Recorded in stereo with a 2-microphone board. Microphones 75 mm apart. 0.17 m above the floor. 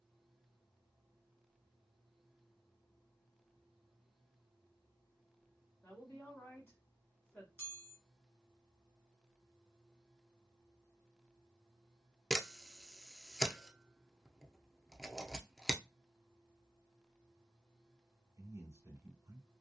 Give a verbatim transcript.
That will be all right, said. Indians said he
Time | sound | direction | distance
5.8 | a woman speaking | 30° left (ahead or behind) | 1.7 m
7.6 | a chime | 30° left (ahead or behind) | 1.1 m
12.3 | a camera shutter | centre (ahead or behind) | 0.6 m
18.4 | a man speaking | 40° right (ahead or behind) | 1.3 m